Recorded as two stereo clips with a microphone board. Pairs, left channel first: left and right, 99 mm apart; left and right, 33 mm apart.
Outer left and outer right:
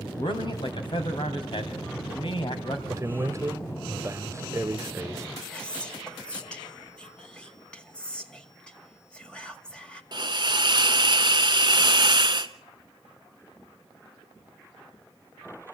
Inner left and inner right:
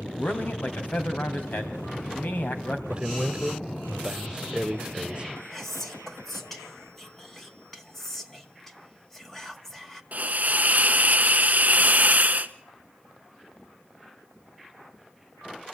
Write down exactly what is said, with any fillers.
whirling it like a feather around his head. The maniac rushed but in winter was at an early stage. The secrets too, they leaked and snaked throughout that.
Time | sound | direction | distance
0.2 | a man speaking | 60° left (ahead or behind) | 2.5 m
2.9 | a man speaking | 30° right (ahead or behind) | 1.2 m
5.5 | whispering | 10° left (ahead or behind) | 2 m
10.1 | a hiss | 50° right (ahead or behind) | 0.9 m